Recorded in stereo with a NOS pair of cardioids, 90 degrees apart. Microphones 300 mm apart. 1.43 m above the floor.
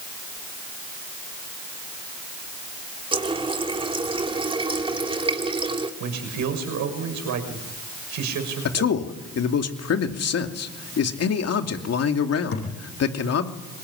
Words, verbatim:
When she feels her ovaries ripen, she shifts her... A tool, in the most primitive sense, is any object lying around that cannot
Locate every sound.
3.1 s a running tap: 15° right, 2.5 m
6.0 s a man speaking: 70° right, 6.5 m
8.7 s a man speaking: 55° left, 2.5 m
12.5 s a thud: 50° left, 7.5 m